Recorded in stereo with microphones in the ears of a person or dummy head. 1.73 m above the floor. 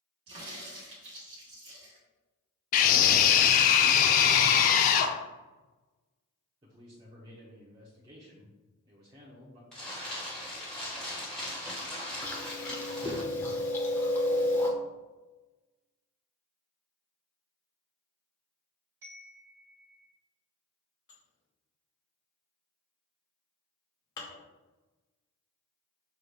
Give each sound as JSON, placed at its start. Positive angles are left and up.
{"t": 0.3, "sound": "a crack", "side_deg": -40, "distance_m": 1.7}
{"t": 2.7, "sound": "a scream", "side_deg": 45, "distance_m": 0.7}
{"t": 6.6, "sound": "a man speaking", "side_deg": -25, "distance_m": 0.9}
{"t": 9.7, "sound": "crumpling", "side_deg": 0, "distance_m": 1.5}
{"t": 12.2, "sound": "chewing", "side_deg": 15, "distance_m": 0.7}
{"t": 19.0, "sound": "a chime", "side_deg": -20, "distance_m": 2.0}
{"t": 21.1, "sound": "dishes clattering", "side_deg": 20, "distance_m": 1.0}